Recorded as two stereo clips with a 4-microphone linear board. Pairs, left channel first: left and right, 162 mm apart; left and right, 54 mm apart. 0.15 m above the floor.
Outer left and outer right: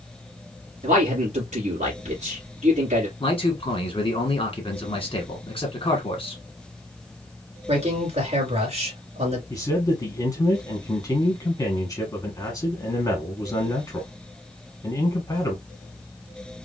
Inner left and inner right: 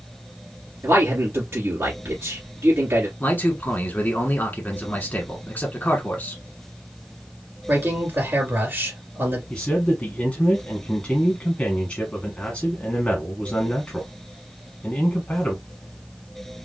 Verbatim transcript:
If I hadn't looked to you like bitch, do you think I'd... My two ponies were the only occupants of my stable, except a cart horse. Breaking the hairbrush on the... He said that the intimate and continued companionship of an acid and a metal was unnatural and incompatible.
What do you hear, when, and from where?
0.8 s a man speaking: 45° right (ahead or behind), 2.0 m
3.2 s a man speaking: 35° left (ahead or behind), 1.3 m
7.7 s a man speaking: 40° right (ahead or behind), 2.5 m
9.5 s a man speaking: 20° left (ahead or behind), 1.0 m